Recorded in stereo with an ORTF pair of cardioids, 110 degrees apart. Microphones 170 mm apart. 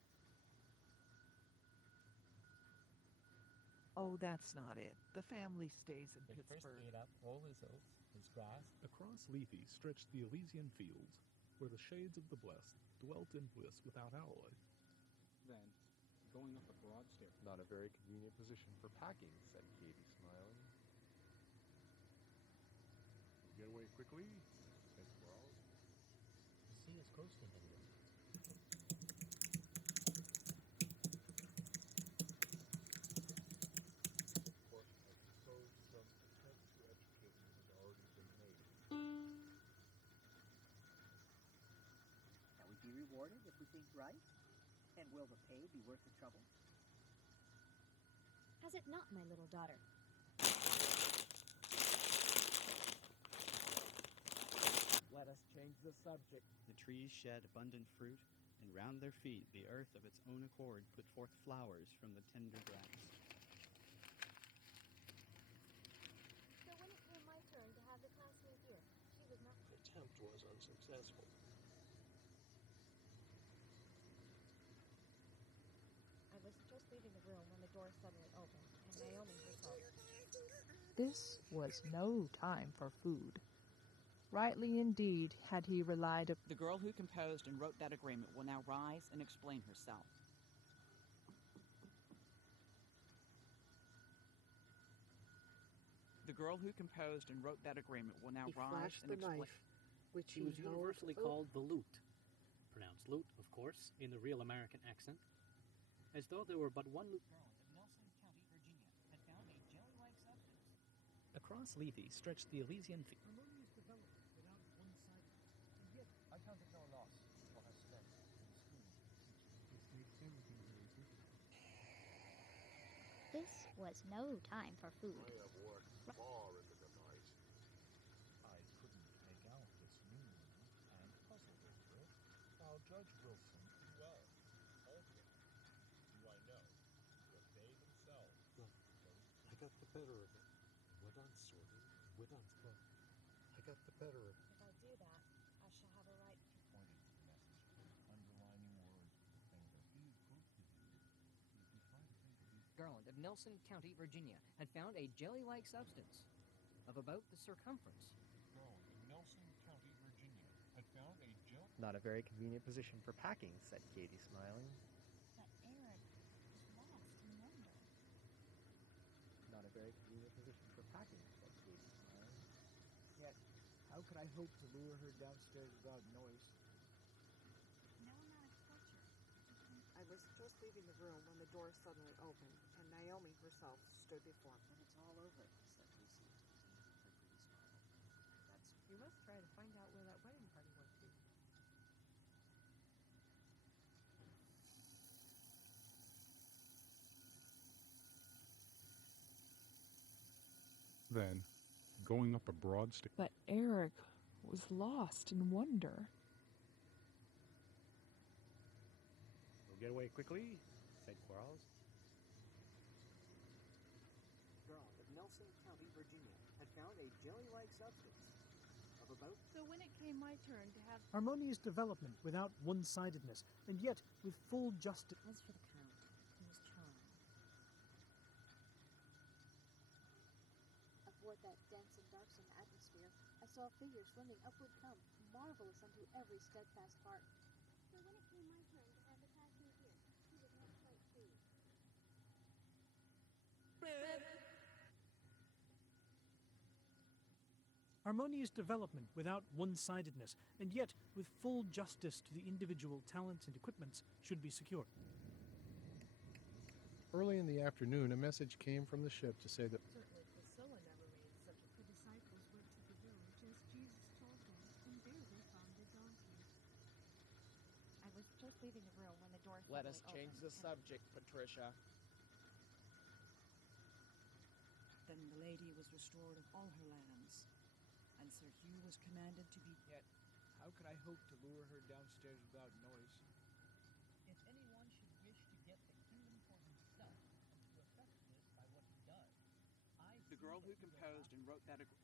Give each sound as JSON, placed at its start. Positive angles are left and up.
{"t": 4.0, "sound": "a woman speaking", "azimuth_deg": 20}
{"t": 6.3, "sound": "a man speaking", "azimuth_deg": -40}
{"t": 8.8, "sound": "a man speaking", "azimuth_deg": -60}
{"t": 15.4, "sound": "a man speaking", "azimuth_deg": 35}
{"t": 17.4, "sound": "a man speaking", "azimuth_deg": 35}
{"t": 23.4, "sound": "a man speaking", "azimuth_deg": -5}
{"t": 26.7, "sound": "a man speaking", "azimuth_deg": -30}
{"t": 28.3, "sound": "typing on a keyboard", "azimuth_deg": -35}
{"t": 34.6, "sound": "a man speaking", "azimuth_deg": -55}
{"t": 38.9, "sound": "a piano", "azimuth_deg": 35}
{"t": 42.6, "sound": "a man speaking", "azimuth_deg": -15}
{"t": 48.6, "sound": "a woman speaking", "azimuth_deg": -35}
{"t": 50.4, "sound": "crumpling", "azimuth_deg": 40}
{"t": 55.1, "sound": "a woman speaking", "azimuth_deg": 35}
{"t": 56.7, "sound": "a man speaking", "azimuth_deg": 50}
{"t": 62.5, "sound": "crumpling", "azimuth_deg": 55}
{"t": 66.7, "sound": "a woman speaking", "azimuth_deg": -25}
{"t": 69.6, "sound": "a man speaking", "azimuth_deg": -35}
{"t": 76.3, "sound": "a woman speaking", "azimuth_deg": -5}
{"t": 78.9, "sound": "singing", "azimuth_deg": -55}
{"t": 81.0, "sound": "a woman speaking", "azimuth_deg": 20}
{"t": 86.5, "sound": "a woman speaking", "azimuth_deg": -35}
{"t": 91.3, "sound": "knocking", "azimuth_deg": -50}
{"t": 96.2, "sound": "a woman speaking", "azimuth_deg": 55}
{"t": 98.5, "sound": "a woman speaking", "azimuth_deg": -65}
{"t": 100.3, "sound": "a man speaking", "azimuth_deg": -60}
{"t": 107.3, "sound": "a man speaking", "azimuth_deg": -45}
{"t": 111.3, "sound": "a man speaking", "azimuth_deg": -45}
{"t": 113.2, "sound": "a man speaking", "azimuth_deg": -55}
{"t": 116.3, "sound": "a man speaking", "azimuth_deg": -25}
{"t": 119.7, "sound": "a man speaking", "azimuth_deg": -50}
{"t": 121.5, "sound": "sawing", "azimuth_deg": -65}
{"t": 123.3, "sound": "a woman speaking", "azimuth_deg": -5}
{"t": 125.1, "sound": "a man speaking", "azimuth_deg": -30}
{"t": 128.4, "sound": "a man speaking", "azimuth_deg": -60}
{"t": 133.8, "sound": "a man speaking", "azimuth_deg": -40}
{"t": 138.6, "sound": "a man speaking", "azimuth_deg": 45}
{"t": 142.6, "sound": "a man speaking", "azimuth_deg": -60}
{"t": 144.5, "sound": "a woman speaking", "azimuth_deg": -40}
{"t": 146.5, "sound": "a man speaking", "azimuth_deg": -45}
{"t": 149.7, "sound": "a man speaking", "azimuth_deg": -65}
{"t": 152.8, "sound": "a man speaking", "azimuth_deg": 65}
{"t": 158.5, "sound": "a man speaking", "azimuth_deg": -40}
{"t": 161.8, "sound": "a man speaking", "azimuth_deg": -50}
{"t": 165.4, "sound": "a woman speaking", "azimuth_deg": -45}
{"t": 169.5, "sound": "a man speaking", "azimuth_deg": -45}
{"t": 173.2, "sound": "a man speaking", "azimuth_deg": -25}
{"t": 178.0, "sound": "a woman speaking", "azimuth_deg": -60}
{"t": 179.9, "sound": "a woman speaking", "azimuth_deg": 20}
{"t": 184.7, "sound": "a man speaking", "azimuth_deg": -25}
{"t": 188.9, "sound": "a woman speaking", "azimuth_deg": 20}
{"t": 194.4, "sound": "a running tap", "azimuth_deg": -20}
{"t": 201.1, "sound": "a man speaking", "azimuth_deg": -65}
{"t": 203.2, "sound": "a woman speaking", "azimuth_deg": 35}
{"t": 209.7, "sound": "a man speaking", "azimuth_deg": 70}
{"t": 214.7, "sound": "a man speaking", "azimuth_deg": 20}
{"t": 219.5, "sound": "a woman speaking", "azimuth_deg": -60}
{"t": 221.1, "sound": "a man speaking", "azimuth_deg": 25}
{"t": 225.2, "sound": "a woman speaking", "azimuth_deg": -55}
{"t": 231.1, "sound": "a woman speaking", "azimuth_deg": -25}
{"t": 237.9, "sound": "a woman speaking", "azimuth_deg": -50}
{"t": 243.8, "sound": "singing", "azimuth_deg": -60}
{"t": 248.1, "sound": "a man speaking", "azimuth_deg": 0}
{"t": 254.9, "sound": "a bell", "azimuth_deg": -55}
{"t": 257.1, "sound": "a man speaking", "azimuth_deg": 70}
{"t": 259.9, "sound": "a woman speaking", "azimuth_deg": -65}
{"t": 261.8, "sound": "a woman speaking", "azimuth_deg": -70}
{"t": 268.0, "sound": "a woman speaking", "azimuth_deg": -5}
{"t": 269.7, "sound": "a woman speaking", "azimuth_deg": 55}
{"t": 275.1, "sound": "a woman speaking", "azimuth_deg": -55}
{"t": 279.9, "sound": "a man speaking", "azimuth_deg": 0}
{"t": 284.3, "sound": "a man speaking", "azimuth_deg": -60}
{"t": 290.3, "sound": "a woman speaking", "azimuth_deg": 70}